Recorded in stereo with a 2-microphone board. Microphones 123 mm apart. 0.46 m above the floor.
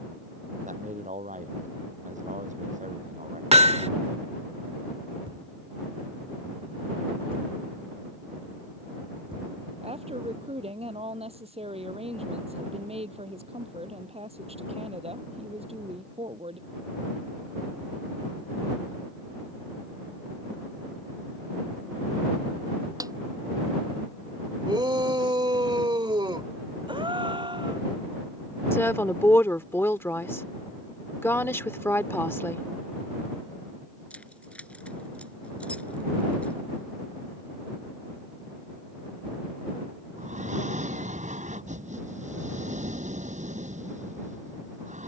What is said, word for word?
That made it all right, as it always makes everything all right. After recruiting and all necessary arrangements had been made for his comfort and passage to Canada, he was duly forward. Serve on a border of boiled rice. Garnish with fried parsley.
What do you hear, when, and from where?
0.7 s a man speaking: 75° right (ahead or behind); by 3.4 s 70° right (ahead or behind)
3.5 s hammering: 55° right (ahead or behind)
5.3 s a thud: 40° right (ahead or behind)
9.8 s a woman speaking: 50° right (ahead or behind)
23.0 s a snare drum: 25° right (ahead or behind)
24.7 s a shout: 35° right (ahead or behind)
26.9 s a gasp: 40° right (ahead or behind)
28.7 s a woman speaking: 20° left (ahead or behind)
34.1 s keys jangling: 10° left (ahead or behind)
40.2 s breathing: 70° right (ahead or behind)